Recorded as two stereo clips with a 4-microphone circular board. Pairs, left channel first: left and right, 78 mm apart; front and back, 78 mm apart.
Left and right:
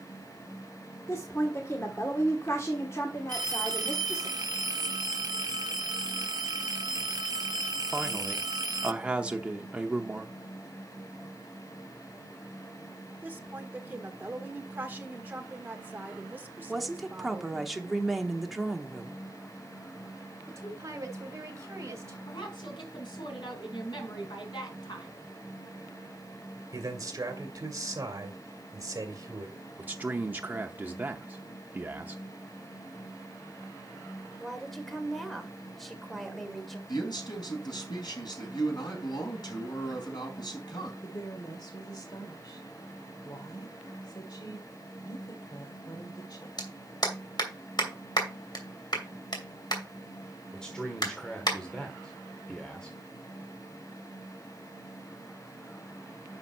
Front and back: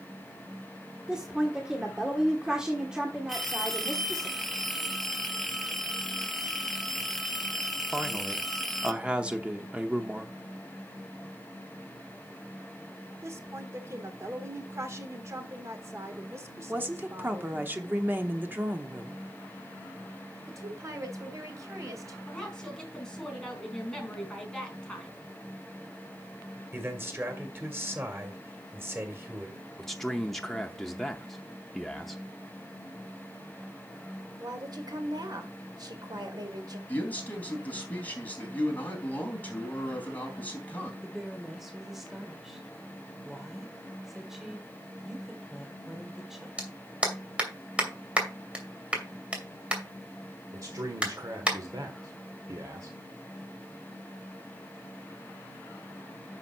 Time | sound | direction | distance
1.1 | a woman speaking | 105° left | 1.5 m
3.3 | a phone ringing | 90° right | 0.8 m
7.9 | a woman speaking | 135° right | 1.0 m
13.2 | a woman speaking | 145° right | 1.3 m
16.7 | a woman speaking | 175° right | 1.1 m
20.5 | a woman speaking | 135° right | 3 m
22.3 | a woman speaking | 80° left | 4.5 m
26.7 | a man speaking | 125° right | 2.5 m
29.8 | a man speaking | 80° right | 0.7 m
34.4 | a woman speaking | straight behind | 1.9 m
36.9 | a man speaking | 70° left | 3.5 m
41.0 | a woman speaking | 95° left | 1.5 m
46.6 | a clap | 105° left | 2.5 m
50.5 | a man speaking | 170° left | 1.5 m